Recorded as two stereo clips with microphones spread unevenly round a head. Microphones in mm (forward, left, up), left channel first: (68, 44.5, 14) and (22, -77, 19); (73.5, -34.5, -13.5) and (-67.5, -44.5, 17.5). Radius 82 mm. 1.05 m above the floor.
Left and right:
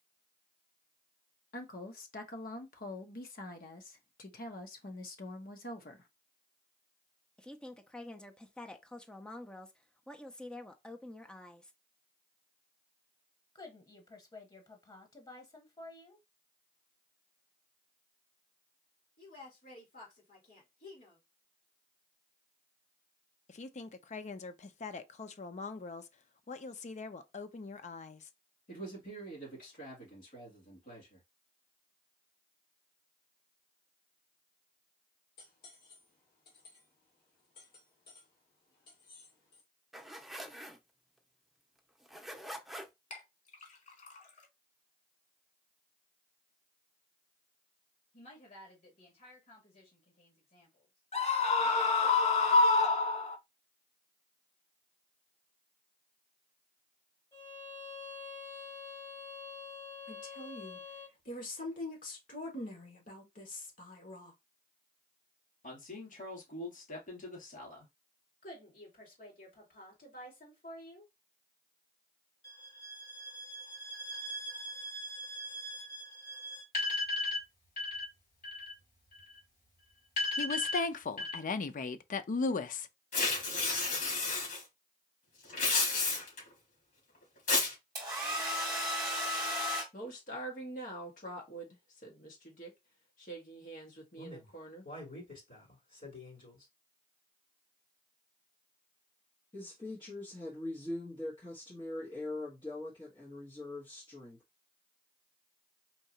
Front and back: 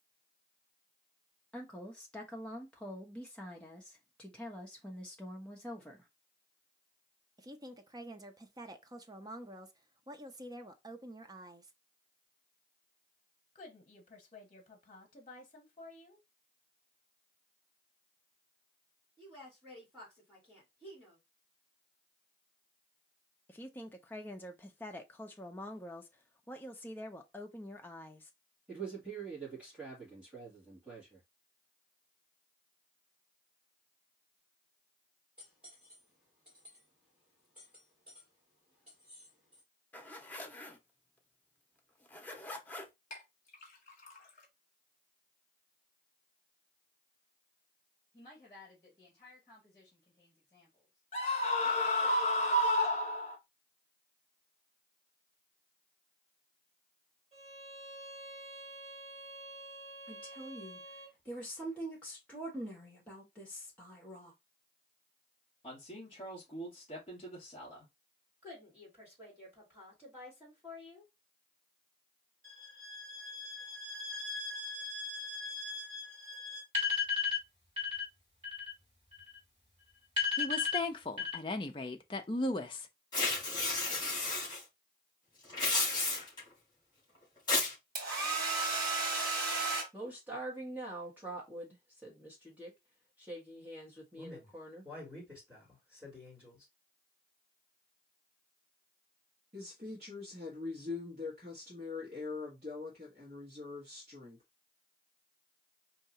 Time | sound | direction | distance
1.5 | a woman speaking | 85° left | 0.9 m
7.4 | a woman speaking | 135° left | 0.6 m
13.6 | a woman speaking | 30° left | 1.0 m
19.2 | a woman speaking | 90° left | 3 m
23.5 | a woman speaking | 70° left | 0.6 m
28.7 | a man speaking | 100° left | 2.5 m
35.4 | cutlery clinking | 100° left | 1.9 m
39.9 | a zipper | 20° right | 0.7 m
43.1 | a clink | 50° left | 1.5 m
48.1 | a woman speaking | 70° left | 2 m
51.1 | a scream | 45° left | 1.4 m
57.3 | a violin | 140° left | 1.8 m
60.1 | a woman speaking | 80° left | 1.9 m
65.6 | a man speaking | 60° left | 2.5 m
68.4 | a woman speaking | 100° left | 3 m
72.4 | a violin | 135° left | 1.9 m
76.7 | an alarm | 120° left | 2.5 m
80.4 | a woman speaking | 60° left | 0.5 m
83.1 | tearing paper | 70° left | 2.5 m
88.0 | a hair dryer | straight behind | 1.3 m
89.9 | a woman speaking | 100° left | 1.4 m
94.2 | a man speaking | 100° left | 3.5 m
99.5 | a woman speaking | 130° left | 1.4 m